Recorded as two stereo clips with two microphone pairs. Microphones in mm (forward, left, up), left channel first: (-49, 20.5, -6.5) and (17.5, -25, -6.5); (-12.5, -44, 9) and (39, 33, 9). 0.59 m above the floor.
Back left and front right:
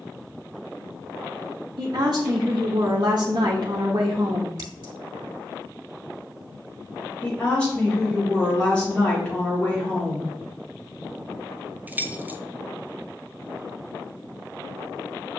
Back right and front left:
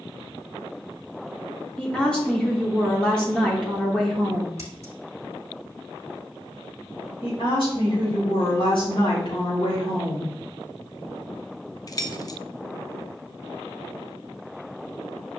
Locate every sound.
1.8 s a woman speaking: 45° right, 1.0 m
4.6 s scissors: straight ahead, 1.7 m
7.2 s a woman speaking: 140° right, 3.5 m
11.9 s keys jangling: 95° right, 0.6 m